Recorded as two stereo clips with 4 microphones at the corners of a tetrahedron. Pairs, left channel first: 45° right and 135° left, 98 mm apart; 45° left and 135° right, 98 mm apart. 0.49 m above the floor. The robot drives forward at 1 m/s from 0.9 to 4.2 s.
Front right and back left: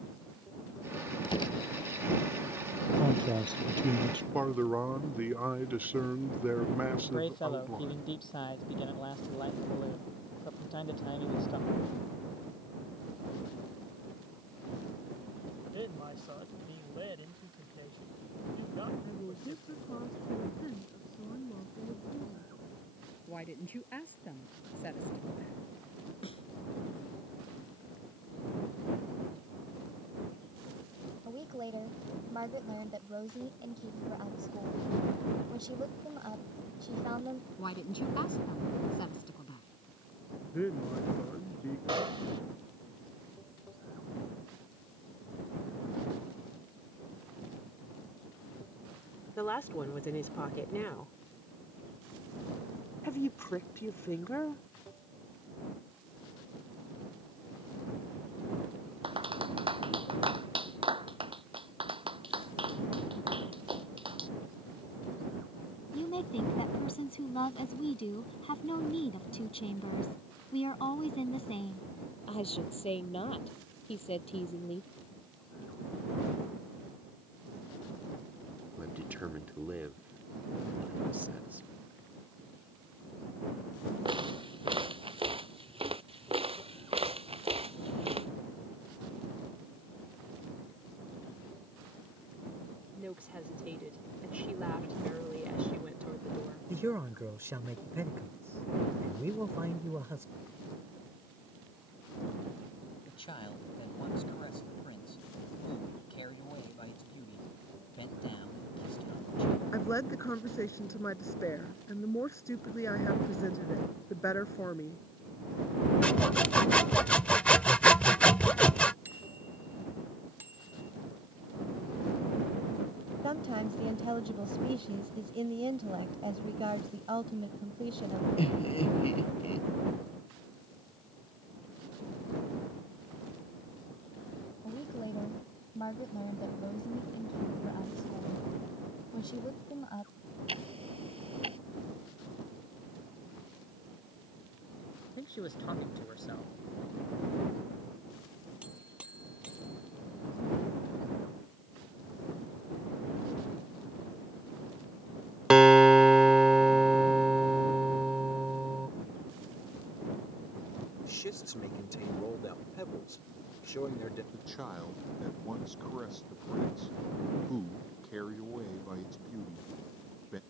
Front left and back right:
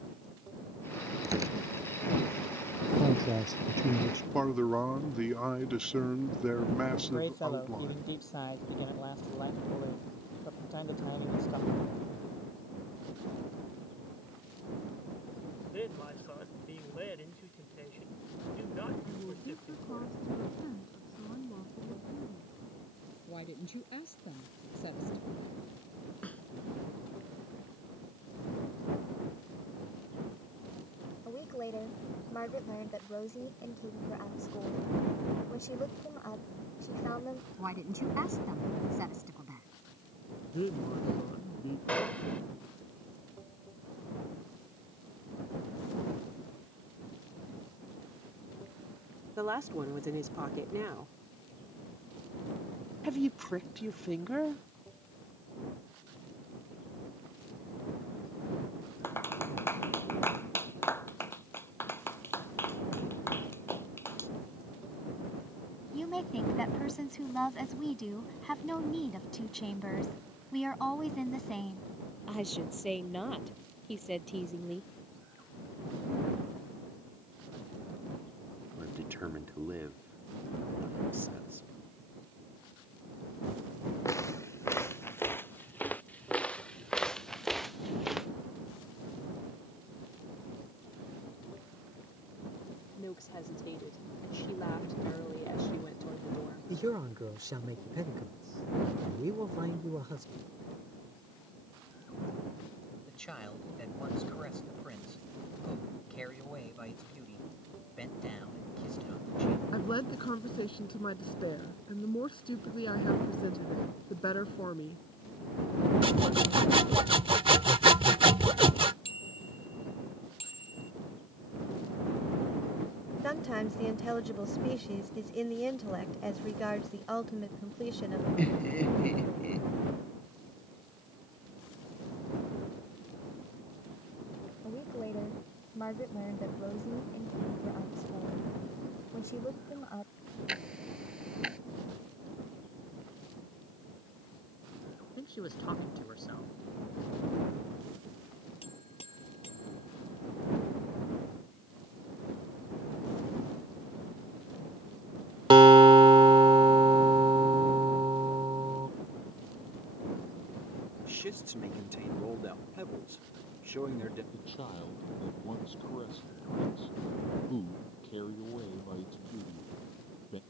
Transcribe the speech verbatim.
Contrast between its farther on, the eye discerned their massive outline. Brave fellow, outline. Heaving deep sighs, began at last to lighten the balloon, but from time to time he would stop again. Then, my son, being led into temptation, do not use persistent cause to repent of so unlawful a duty. Why didn't you ask them? Said a simple man. A week later, Margaret learned that Rosie and Katie were out of school. When she looked them up, she found them... Why didn't you ask them? Said a stickleback. Then, my son, be... The last one was in his pocket now. Have you pricked your finger? You may think that persons who love as we do have no need of two chambers. We are always in the same. I should say not, he said teasingly. I'm determined to live, he says. Noakes hesitated, and she laughed merrily as she went toward the door. The Huron girls shall make the petticoats, and we will find you a husband. The child had once caressed the prince, who, carried away by its beauty, bent down and kissed it on the cheek. I've led the conversation to my despair, and the more stupidly I have presented it, the better for me. Sometimes the intelligible species is in the intellect as regards the ultimate completion of the A week later, Margaret learned that Rosie and Katie were out of school. When she looked them up, I think she was talking to herself. Schists may contain rolled out pebbles, showing their depth. The child that once caressed the prince, who, carried away by its beauty, bent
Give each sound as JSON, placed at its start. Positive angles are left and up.
{"t": 1.2, "sound": "tearing paper", "azimuth_deg": -80}
{"t": 3.0, "sound": "a man speaking", "azimuth_deg": 175}
{"t": 4.3, "sound": "a man speaking", "azimuth_deg": 155}
{"t": 7.0, "sound": "a man speaking", "azimuth_deg": -10}
{"t": 15.7, "sound": "a man speaking", "azimuth_deg": 115}
{"t": 19.0, "sound": "a woman speaking", "azimuth_deg": 0}
{"t": 23.3, "sound": "a woman speaking", "azimuth_deg": 25}
{"t": 26.2, "sound": "a snare drum", "azimuth_deg": -30}
{"t": 31.2, "sound": "a woman speaking", "azimuth_deg": 100}
{"t": 37.6, "sound": "a woman speaking", "azimuth_deg": -75}
{"t": 40.5, "sound": "a man speaking", "azimuth_deg": 25}
{"t": 41.9, "sound": "a gunshot", "azimuth_deg": 120}
{"t": 49.4, "sound": "a woman speaking", "azimuth_deg": -100}
{"t": 53.0, "sound": "a woman speaking", "azimuth_deg": -50}
{"t": 59.0, "sound": "a clap", "azimuth_deg": 110}
{"t": 65.9, "sound": "a woman speaking", "azimuth_deg": -45}
{"t": 72.3, "sound": "a woman speaking", "azimuth_deg": -45}
{"t": 78.8, "sound": "a man speaking", "azimuth_deg": -175}
{"t": 84.0, "sound": "footsteps", "azimuth_deg": 105}
{"t": 93.0, "sound": "a woman speaking", "azimuth_deg": 65}
{"t": 96.7, "sound": "a man speaking", "azimuth_deg": -170}
{"t": 103.1, "sound": "a man speaking", "azimuth_deg": -40}
{"t": 109.7, "sound": "a woman speaking", "azimuth_deg": 10}
{"t": 116.0, "sound": "sawing", "azimuth_deg": -120}
{"t": 119.0, "sound": "a bicycle bell", "azimuth_deg": 65}
{"t": 123.2, "sound": "a woman speaking", "azimuth_deg": 135}
{"t": 128.4, "sound": "laughter", "azimuth_deg": -35}
{"t": 134.6, "sound": "a woman speaking", "azimuth_deg": -15}
{"t": 140.5, "sound": "ticking", "azimuth_deg": 145}
{"t": 145.2, "sound": "a man speaking", "azimuth_deg": 0}
{"t": 148.6, "sound": "a buzzer", "azimuth_deg": 55}
{"t": 155.5, "sound": "a guitar", "azimuth_deg": -145}
{"t": 161.1, "sound": "a man speaking", "azimuth_deg": -80}
{"t": 164.3, "sound": "a man speaking", "azimuth_deg": 45}